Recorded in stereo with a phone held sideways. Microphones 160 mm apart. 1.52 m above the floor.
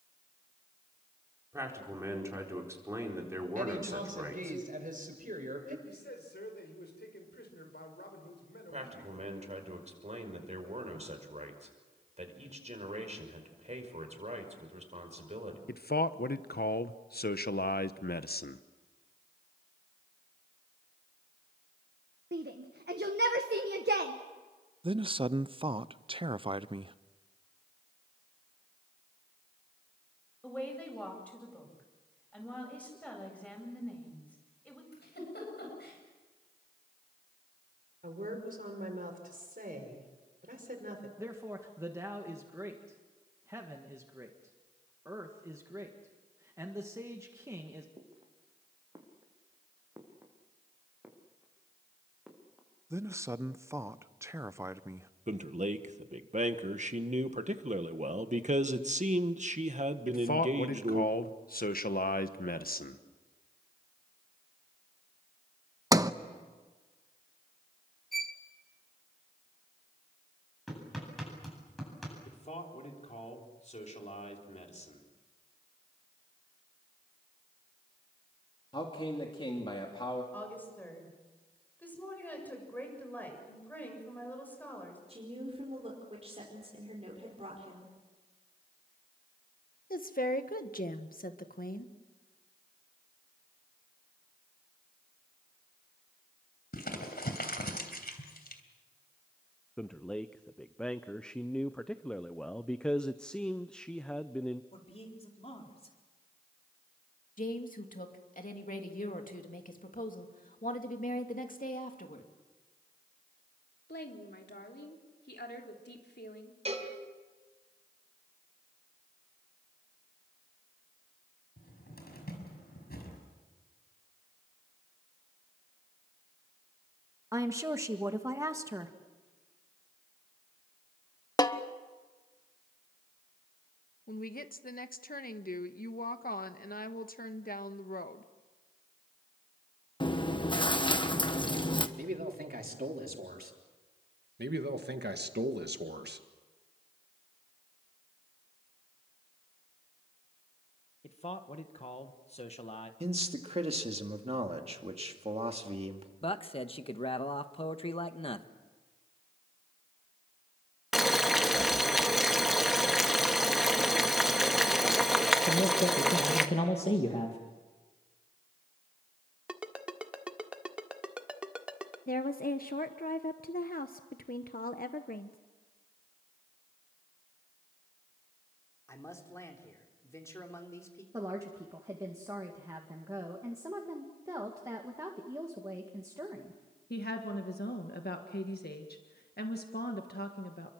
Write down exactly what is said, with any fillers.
Practical men tried to explain that there were Then he no such taunts and rights. gazed at his superior. It says, sir, that he was taken prisoner by Robin Hood's men. Practical men tried to explain that there were no such rights, that each generation had to pay for its rights with responsibility. It fought what it called socialized medicine. Leaving, and you'll never see me again! Then a sudden thought terrified me. Away they walked to the book, and while Isabella examined the names, it was... A word was on my mouth to say, but I said nothing. Therefore, the Tao is great, heaven is great, earth is great, and the sage king is... Then a sudden thought terrified me. Gunter Lake, the big banker, she knew particularly well because it seemed she had been it fought engaged what it called socialized medicine. It fought what it called socialized medicine. How came the king by a power? August third. This morning I took great delight in praying for my little scholars. She knew from the look which sentence in her note had brought him. "It's very good, Jim," said the queen. Gunter Lake, the big banker, she knew particularly well because it seemed she had been in... Or beings of Mars. James, who took, at any rate, a year or two to make his proposal, wanted to be married the next day afterward. "Blame me, my darling," he uttered with deep feeling. "I am sure she would if I asked her." "When we get to the next turning, do you walk on, and I will turn down the road." Maybe they'll think I stole this horse. Maybe they'll think I stole this horse. It fought what it called socialized. Hence the criticism of knowledge, which philosophy... Buck said she could rattle off poetry like nothing. I can almost say you have. There was a short drive up to the house between tall evergreens. I must land here, venture among these people. The larger people had been sorry to have them go, and some of them felt that without the eels awake and stirring. He had one of his own, about Katie's age, and was fond of talking about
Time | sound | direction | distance
1.5 | a man speaking | 15° right (ahead or behind) | 4.5 m
3.5 | a woman speaking | 55° right (ahead or behind) | 6 m
5.8 | a man speaking | 85° left | 5 m
8.7 | a man speaking | 45° right (ahead or behind) | 5 m
15.7 | a man speaking | 70° left (ahead or behind) | 0.8 m
22.3 | a shout | 85° right | 1.4 m
24.8 | a man speaking | 30° right (ahead or behind) | 0.6 m
30.4 | a woman speaking | 10° left (ahead or behind) | 8.5 m
34.9 | a giggle | 85° left | 9.5 m
38.0 | a woman speaking | 55° right (ahead or behind) | 6 m
41.2 | a man speaking | 15° right (ahead or behind) | 1.7 m
48.0 | footsteps | 30° right (ahead or behind) | 4.5 m
52.9 | a man speaking | 15° right (ahead or behind) | 0.8 m
55.3 | a man speaking | 45° right (ahead or behind) | 1.5 m
60.1 | a man speaking | 60° left (ahead or behind) | 1.3 m
65.9 | a sliding door | 20° right (ahead or behind) | 0.8 m
68.1 | a violin | 65° left (ahead or behind) | 1.6 m
70.7 | hammering | centre (ahead or behind) | 8.5 m
72.2 | a man speaking | 45° left (ahead or behind) | 4 m
78.7 | a man speaking | 30° left (ahead or behind) | 2.5 m
80.3 | a woman speaking | 10° left (ahead or behind) | 7.5 m
85.1 | a woman speaking | 40° right (ahead or behind) | 4.5 m
89.9 | a woman speaking | 60° left (ahead or behind) | 1.6 m
96.7 | crumpling | 65° left (ahead or behind) | 3 m
99.8 | a man speaking | 5° left (ahead or behind) | 0.6 m
104.7 | a man speaking | 40° left (ahead or behind) | 4.5 m
107.4 | a woman speaking | 55° left (ahead or behind) | 3 m
113.9 | a woman speaking | 85° left | 3.5 m
116.7 | a cowbell | 40° right (ahead or behind) | 3.5 m
121.6 | a cupboard door | 65° left (ahead or behind) | 6 m
127.3 | a woman speaking | 20° right (ahead or behind) | 1.6 m
131.4 | a snare drum | 25° left (ahead or behind) | 1.1 m
134.1 | a woman speaking | 60° left (ahead or behind) | 1.2 m
140.0 | chewing | 30° left (ahead or behind) | 1.2 m
142.0 | a man speaking | 60° right (ahead or behind) | 3.5 m
144.4 | a man speaking | 85° right | 1.8 m
151.0 | a man speaking | 40° left (ahead or behind) | 1.3 m
153.0 | a man speaking | 40° right (ahead or behind) | 2 m
156.2 | a man speaking | 35° left (ahead or behind) | 1.2 m
160.9 | boiling | centre (ahead or behind) | 1.6 m
165.5 | a man speaking | 35° left (ahead or behind) | 1.8 m
169.5 | a ringtone | 5° right (ahead or behind) | 1.5 m
172.1 | a woman speaking | 60° left (ahead or behind) | 0.9 m
178.9 | a man speaking | 15° left (ahead or behind) | 3.5 m
181.1 | a woman speaking | 20° right (ahead or behind) | 2 m
186.9 | a woman speaking | 70° left (ahead or behind) | 1.6 m